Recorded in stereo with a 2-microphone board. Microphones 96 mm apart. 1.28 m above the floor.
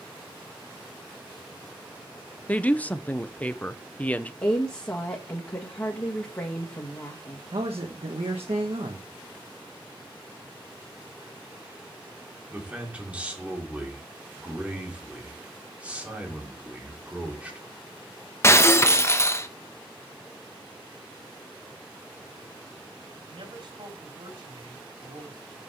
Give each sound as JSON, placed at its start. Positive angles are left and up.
{"t": 2.5, "sound": "a woman speaking", "side_deg": 15, "distance_m": 0.6}
{"t": 4.4, "sound": "a woman speaking", "side_deg": 30, "distance_m": 1.4}
{"t": 7.5, "sound": "a man speaking", "side_deg": -80, "distance_m": 1.4}
{"t": 12.5, "sound": "a man speaking", "side_deg": -15, "distance_m": 3.5}
{"t": 18.4, "sound": "breaking glass", "side_deg": 30, "distance_m": 0.6}
{"t": 23.3, "sound": "a man speaking", "side_deg": -65, "distance_m": 3.0}